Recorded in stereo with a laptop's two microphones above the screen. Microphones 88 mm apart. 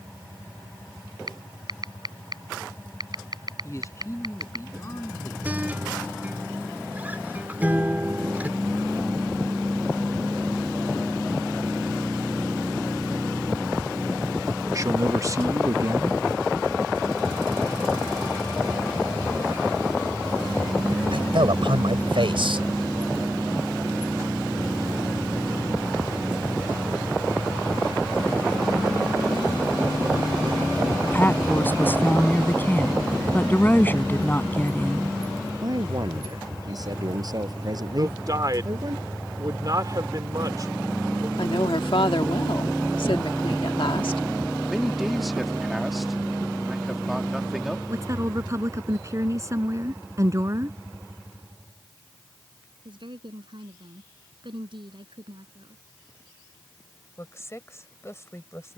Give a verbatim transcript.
He is here beyond I shall never see you again. Fell upon my face. Pack horse was found near the camp, but DeRozier did not get in. I wonder, he said to himself presently. If died, would not have been much. I know her father well, said McLean at last. Many days have passed. I have thought nothing of. What's that old republic up in the Pyrenees somewhere? Andorra? It was very good and kind of them, but indeed I could not go. Book six, The Sleepless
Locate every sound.
1.3 s typing on a keyboard: 55° right (ahead or behind)
3.6 s a man speaking: 35° left (ahead or behind)
5.4 s a guitar: 20° right (ahead or behind)
14.7 s a man speaking: 35° right (ahead or behind)
21.1 s a man speaking: 80° right
31.0 s a woman speaking: 20° left (ahead or behind)
35.6 s a man speaking: 50° right (ahead or behind)
38.0 s a man speaking: 45° right (ahead or behind)
41.4 s a woman speaking: 80° left
44.7 s a man speaking: 5° right (ahead or behind)
47.9 s a woman speaking: 40° right (ahead or behind)
52.9 s a woman speaking: 70° right (ahead or behind)
57.2 s a woman speaking: 35° left (ahead or behind)